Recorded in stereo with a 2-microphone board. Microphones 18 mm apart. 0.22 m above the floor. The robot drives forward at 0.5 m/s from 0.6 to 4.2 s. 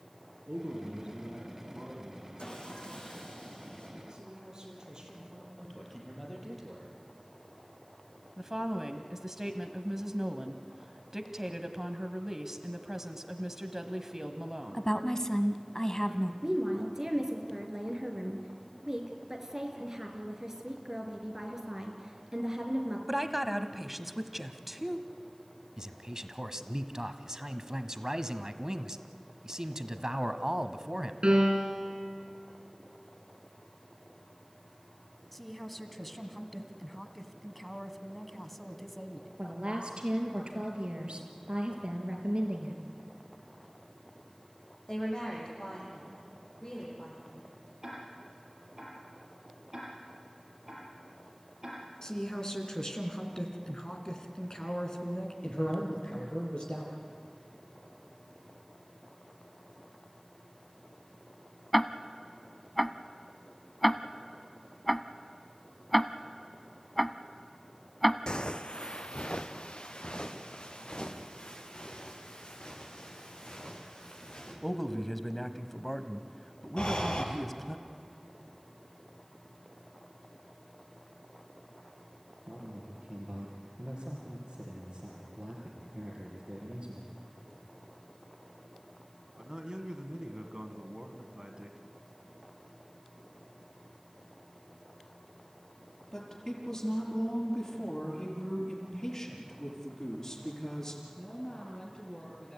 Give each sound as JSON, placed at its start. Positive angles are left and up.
{"t": 0.5, "sound": "a man speaking", "side_deg": -55, "distance_m": 7.5}
{"t": 2.4, "sound": "sawing", "side_deg": 70, "distance_m": 5.5}
{"t": 4.1, "sound": "a woman speaking", "side_deg": -40, "distance_m": 6.0}
{"t": 5.6, "sound": "a man speaking", "side_deg": 5, "distance_m": 5.0}
{"t": 8.4, "sound": "a woman speaking", "side_deg": -20, "distance_m": 1.1}
{"t": 14.7, "sound": "a woman speaking", "side_deg": 30, "distance_m": 1.2}
{"t": 16.4, "sound": "a woman speaking", "side_deg": -20, "distance_m": 4.0}
{"t": 23.1, "sound": "a woman speaking", "side_deg": -10, "distance_m": 1.2}
{"t": 25.8, "sound": "a man speaking", "side_deg": -35, "distance_m": 1.2}
{"t": 31.2, "sound": "a piano", "side_deg": -70, "distance_m": 4.0}
{"t": 35.3, "sound": "a woman speaking", "side_deg": 5, "distance_m": 1.8}
{"t": 39.4, "sound": "a woman speaking", "side_deg": -60, "distance_m": 4.0}
{"t": 44.9, "sound": "a woman speaking", "side_deg": 40, "distance_m": 9.0}
{"t": 47.8, "sound": "ticking", "side_deg": -30, "distance_m": 7.0}
{"t": 52.0, "sound": "a woman speaking", "side_deg": 40, "distance_m": 3.0}
{"t": 55.4, "sound": "a man speaking", "side_deg": 70, "distance_m": 5.0}
{"t": 61.7, "sound": "ticking", "side_deg": 0, "distance_m": 0.7}
{"t": 68.3, "sound": "footsteps", "side_deg": 50, "distance_m": 0.6}
{"t": 74.6, "sound": "a man speaking", "side_deg": 10, "distance_m": 1.1}
{"t": 76.8, "sound": "breathing", "side_deg": 75, "distance_m": 3.0}
{"t": 82.5, "sound": "a man speaking", "side_deg": -55, "distance_m": 4.0}
{"t": 89.4, "sound": "a man speaking", "side_deg": -45, "distance_m": 2.0}
{"t": 96.1, "sound": "a woman speaking", "side_deg": 40, "distance_m": 5.0}
{"t": 101.2, "sound": "a woman speaking", "side_deg": 30, "distance_m": 5.5}